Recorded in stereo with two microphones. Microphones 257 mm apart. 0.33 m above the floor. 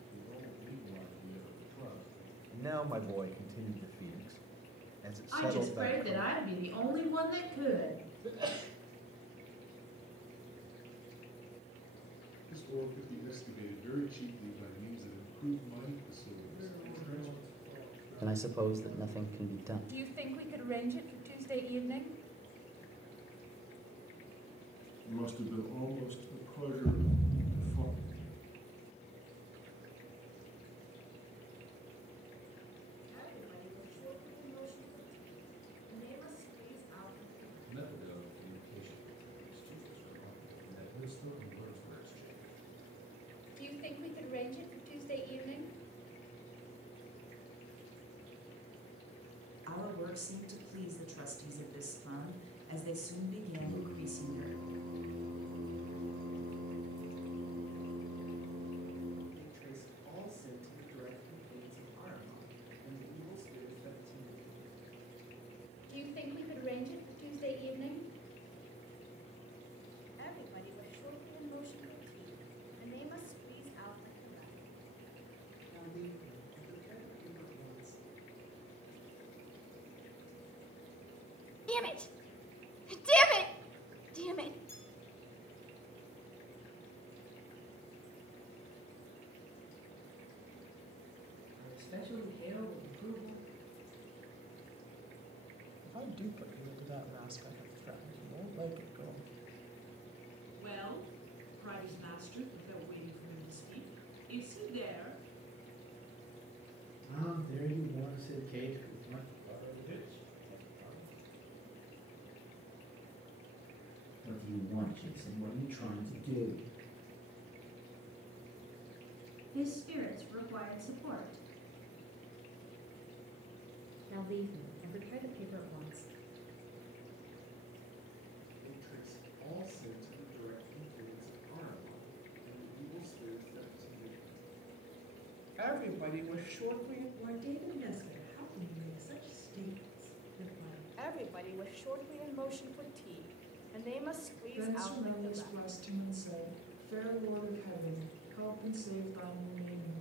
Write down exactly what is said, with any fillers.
Now, my boy, continued the Phoenix, as it settled back. I just prayed that I'd be the only one that could. This ore could be excavated very cheaply by means of improved mining facilities. And I suppose that nothing can be done. Do you think we could arrange it for Tuesday evening? It must have been almost a pleasure and fun. Do you think we could arrange it for Tuesday evening? Our work seemed to please the trustees of this fund, as they soon began increasing their They traced all sin to the direct complaints of Ahriman and the evil spirits that attended it. Do you think we could arrange it for Tuesday evening? Everybody was shortly in motion for tea, and they must squeeze out the correct. Now leave them and prepare for your performance. Damn it! Damn it! Damn it! Our especially hailed with approval. If I do put you into that aspect of the threat, you won't like it, girl. Well, cried his master without waiting for him to speak. Is he there? Ah, there you want to say Kate. What do you want, Jason? What are you trying to do? His spirits required support. Now leave me and prepare the paper at once. They trace all sin to the direct influence of Ahriman and the evil spirits that attended it. Everybody was shortly. Why, David Nesbitt, how can you make such statements? Everybody was shortly in motion for tea, and they must squeeze then out the left. Then Sir Blessed him and said, Fair Lord of heaven, help and save thine own name.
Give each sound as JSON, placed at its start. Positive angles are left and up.
{"t": 0.1, "sound": "a man speaking", "side_deg": -30, "distance_m": 2.0}
{"t": 2.5, "sound": "a man speaking", "side_deg": -15, "distance_m": 1.0}
{"t": 5.3, "sound": "a woman speaking", "side_deg": -70, "distance_m": 3.0}
{"t": 8.2, "sound": "a sneeze", "side_deg": -15, "distance_m": 1.3}
{"t": 12.5, "sound": "a man speaking", "side_deg": 15, "distance_m": 4.5}
{"t": 16.3, "sound": "a man speaking", "side_deg": -40, "distance_m": 2.5}
{"t": 18.2, "sound": "a man speaking", "side_deg": -10, "distance_m": 1.0}
{"t": 19.9, "sound": "a woman speaking", "side_deg": -10, "distance_m": 1.4}
{"t": 25.1, "sound": "a man speaking", "side_deg": 10, "distance_m": 3.0}
{"t": 26.9, "sound": "a thud", "side_deg": 25, "distance_m": 0.9}
{"t": 33.1, "sound": "a woman speaking", "side_deg": 10, "distance_m": 3.5}
{"t": 37.7, "sound": "a man speaking", "side_deg": -50, "distance_m": 3.5}
{"t": 43.6, "sound": "a woman speaking", "side_deg": 30, "distance_m": 1.7}
{"t": 49.7, "sound": "a woman speaking", "side_deg": -65, "distance_m": 2.5}
{"t": 53.5, "sound": "singing", "side_deg": -35, "distance_m": 1.3}
{"t": 59.4, "sound": "a man speaking", "side_deg": -10, "distance_m": 5.0}
{"t": 65.9, "sound": "a woman speaking", "side_deg": 35, "distance_m": 1.6}
{"t": 70.2, "sound": "a woman speaking", "side_deg": 45, "distance_m": 1.4}
{"t": 75.7, "sound": "a woman speaking", "side_deg": -5, "distance_m": 5.0}
{"t": 81.7, "sound": "a shout", "side_deg": 5, "distance_m": 0.9}
{"t": 84.7, "sound": "a bell", "side_deg": -15, "distance_m": 6.0}
{"t": 91.6, "sound": "a man speaking", "side_deg": -20, "distance_m": 6.5}
{"t": 95.8, "sound": "a woman speaking", "side_deg": -20, "distance_m": 1.5}
{"t": 100.6, "sound": "a woman speaking", "side_deg": -65, "distance_m": 3.0}
{"t": 107.0, "sound": "a man speaking", "side_deg": -35, "distance_m": 4.5}
{"t": 109.3, "sound": "a man speaking", "side_deg": -35, "distance_m": 1.9}
{"t": 114.2, "sound": "a man speaking", "side_deg": 5, "distance_m": 6.0}
{"t": 119.5, "sound": "a woman speaking", "side_deg": -75, "distance_m": 4.0}
{"t": 124.1, "sound": "a woman speaking", "side_deg": -45, "distance_m": 1.1}
{"t": 128.6, "sound": "a man speaking", "side_deg": -40, "distance_m": 4.5}
{"t": 135.6, "sound": "a woman speaking", "side_deg": -40, "distance_m": 2.0}
{"t": 137.2, "sound": "a woman speaking", "side_deg": -35, "distance_m": 4.0}
{"t": 141.0, "sound": "a woman speaking", "side_deg": 0, "distance_m": 1.2}
{"t": 144.6, "sound": "a woman speaking", "side_deg": -65, "distance_m": 3.5}